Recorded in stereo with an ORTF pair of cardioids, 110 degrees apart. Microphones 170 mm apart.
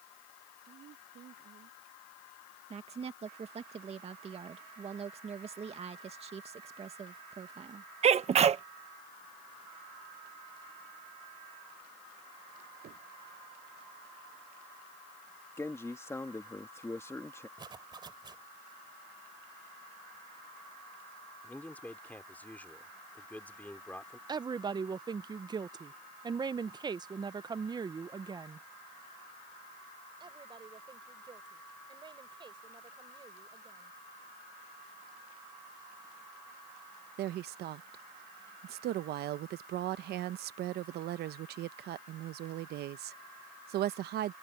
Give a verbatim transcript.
Maxineff looked reflectively about the yard, while Noakes nervously eyed his chief's expressive profile. Genji sounded her through a certain channel. Indians made camp as usual, the goods being brought from... Everybody will think you guilty, and Raymond Case will never come near you again. Everybody will think you guilty, and Raymond Case will never come near you again. There he stopped, and stood a while with his broad hands spread over the letters which he had cut in those early days, so as to hide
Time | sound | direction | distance
0.7 | a woman speaking | 60° right | ?
2.7 | a woman speaking | 35° right | ?
8.0 | a sneeze | 35° right | ?
12.8 | knocking | 55° right | ?
15.6 | a man speaking | 15° left | ?
17.6 | a zipper | 25° right | ?
21.4 | a man speaking | 10° left | ?
24.3 | a woman speaking | 25° right | ?
30.2 | a woman speaking | 25° right | ?
37.2 | a woman speaking | 70° right | ?